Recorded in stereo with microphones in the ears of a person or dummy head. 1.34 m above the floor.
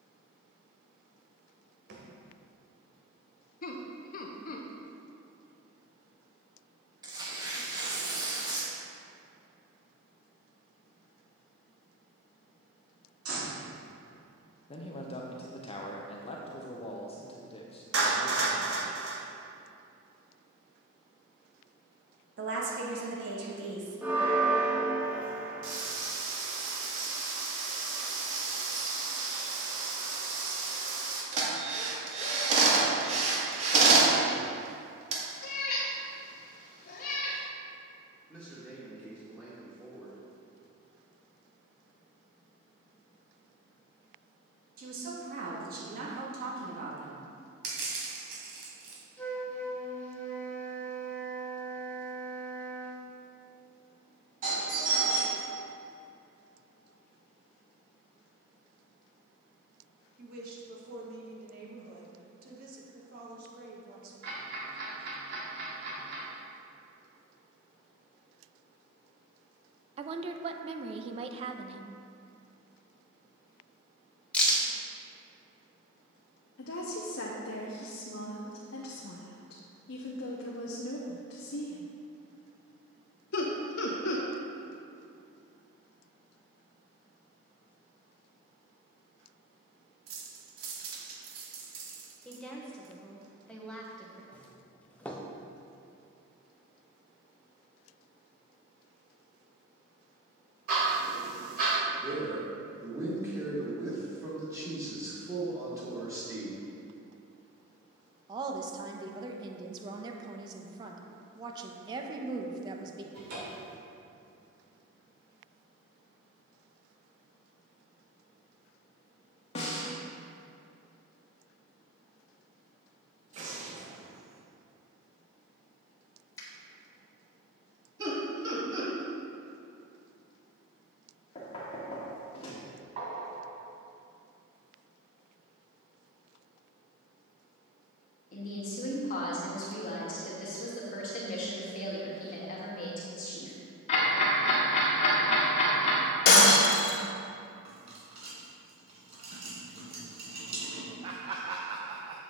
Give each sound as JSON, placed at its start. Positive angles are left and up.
{"t": 1.9, "sound": "a thud", "side_deg": -60, "distance_m": 1.8}
{"t": 3.6, "sound": "laughter", "side_deg": 50, "distance_m": 0.9}
{"t": 7.0, "sound": "tearing paper", "side_deg": -25, "distance_m": 1.3}
{"t": 13.2, "sound": "a door slam", "side_deg": -65, "distance_m": 2.5}
{"t": 14.7, "sound": "a man speaking", "side_deg": 30, "distance_m": 0.8}
{"t": 17.9, "sound": "a clap", "side_deg": -90, "distance_m": 2.0}
{"t": 22.4, "sound": "a woman speaking", "side_deg": -70, "distance_m": 1.9}
{"t": 24.0, "sound": "a bell", "side_deg": -10, "distance_m": 1.1}
{"t": 25.6, "sound": "frying", "side_deg": -75, "distance_m": 2.0}
{"t": 31.3, "sound": "a drill", "side_deg": -45, "distance_m": 2.0}
{"t": 35.4, "sound": "a cat meowing", "side_deg": 60, "distance_m": 1.3}
{"t": 38.3, "sound": "a man speaking", "side_deg": -10, "distance_m": 2.0}
{"t": 44.8, "sound": "a woman speaking", "side_deg": -55, "distance_m": 1.9}
{"t": 47.6, "sound": "crushing", "side_deg": -55, "distance_m": 2.5}
{"t": 49.2, "sound": "a flute", "side_deg": 10, "distance_m": 1.2}
{"t": 54.4, "sound": "a doorbell", "side_deg": -50, "distance_m": 3.0}
{"t": 60.2, "sound": "a woman speaking", "side_deg": -60, "distance_m": 2.0}
{"t": 64.2, "sound": "ticking", "side_deg": -70, "distance_m": 2.0}
{"t": 70.0, "sound": "a woman speaking", "side_deg": -35, "distance_m": 0.6}
{"t": 74.3, "sound": "a crack", "side_deg": 5, "distance_m": 1.9}
{"t": 76.6, "sound": "a woman speaking", "side_deg": 75, "distance_m": 0.9}
{"t": 83.3, "sound": "laughter", "side_deg": 75, "distance_m": 1.3}
{"t": 90.1, "sound": "keys jangling", "side_deg": -60, "distance_m": 1.6}
{"t": 92.2, "sound": "a woman speaking", "side_deg": 0, "distance_m": 1.1}
{"t": 94.3, "sound": "a doorbell", "side_deg": 5, "distance_m": 0.6}
{"t": 100.7, "sound": "ticking", "side_deg": -60, "distance_m": 3.0}
{"t": 102.0, "sound": "a man speaking", "side_deg": -15, "distance_m": 2.5}
{"t": 108.3, "sound": "a woman speaking", "side_deg": -30, "distance_m": 0.9}
{"t": 113.1, "sound": "a cupboard door", "side_deg": -70, "distance_m": 3.0}
{"t": 119.5, "sound": "a snare drum", "side_deg": 40, "distance_m": 1.4}
{"t": 123.3, "sound": "an explosion", "side_deg": -45, "distance_m": 1.0}
{"t": 126.4, "sound": "a finger snap", "side_deg": 15, "distance_m": 1.6}
{"t": 128.0, "sound": "laughter", "side_deg": -25, "distance_m": 3.0}
{"t": 131.3, "sound": "knocking", "side_deg": 35, "distance_m": 1.5}
{"t": 133.0, "sound": "tapping", "side_deg": -40, "distance_m": 2.5}
{"t": 138.3, "sound": "a woman speaking", "side_deg": 50, "distance_m": 1.6}
{"t": 143.9, "sound": "ticking", "side_deg": 45, "distance_m": 1.6}
{"t": 146.2, "sound": "breaking glass", "side_deg": 60, "distance_m": 1.4}
{"t": 147.7, "sound": "a rattle", "side_deg": -40, "distance_m": 3.0}
{"t": 151.0, "sound": "laughter", "side_deg": -30, "distance_m": 0.7}